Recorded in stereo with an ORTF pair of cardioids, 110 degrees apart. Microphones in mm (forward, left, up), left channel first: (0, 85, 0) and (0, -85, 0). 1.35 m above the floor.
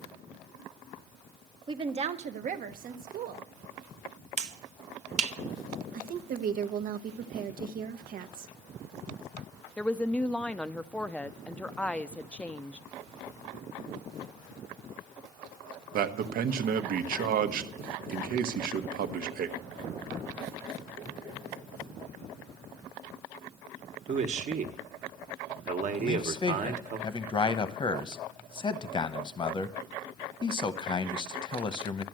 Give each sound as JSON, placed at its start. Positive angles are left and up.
{"t": 1.7, "sound": "a woman speaking", "azimuth_deg": -25, "distance_m": 0.9}
{"t": 4.4, "sound": "a finger snap", "azimuth_deg": -40, "distance_m": 1.1}
{"t": 5.9, "sound": "a woman speaking", "azimuth_deg": -60, "distance_m": 1.0}
{"t": 9.8, "sound": "a woman speaking", "azimuth_deg": 5, "distance_m": 0.6}
{"t": 15.9, "sound": "a man speaking", "azimuth_deg": -60, "distance_m": 1.1}
{"t": 24.1, "sound": "a man speaking", "azimuth_deg": -45, "distance_m": 1.5}
{"t": 26.0, "sound": "a man speaking", "azimuth_deg": 30, "distance_m": 1.0}